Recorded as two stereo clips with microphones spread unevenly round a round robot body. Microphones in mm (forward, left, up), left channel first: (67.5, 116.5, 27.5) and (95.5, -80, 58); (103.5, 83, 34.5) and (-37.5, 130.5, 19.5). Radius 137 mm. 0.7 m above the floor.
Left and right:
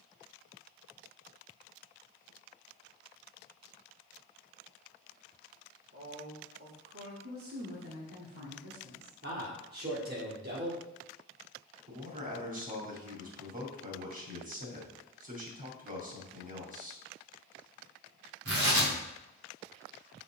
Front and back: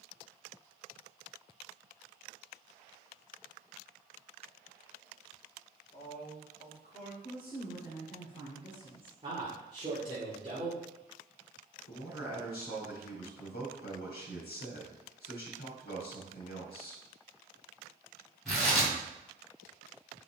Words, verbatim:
Oh, of course. We'll soon live in identifying distance. Ah, short-tailed devil. The Water Adder saw that he was provoked by what she had said, so she talked about something else.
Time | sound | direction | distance
5.9 | a man speaking | 80° right | 2.5 m
7.2 | a woman speaking | 80° right | 1.5 m
9.2 | a man speaking | 135° right | 1.8 m
11.9 | a man speaking | 35° right | 2.5 m
18.4 | tearing paper | 110° right | 2.5 m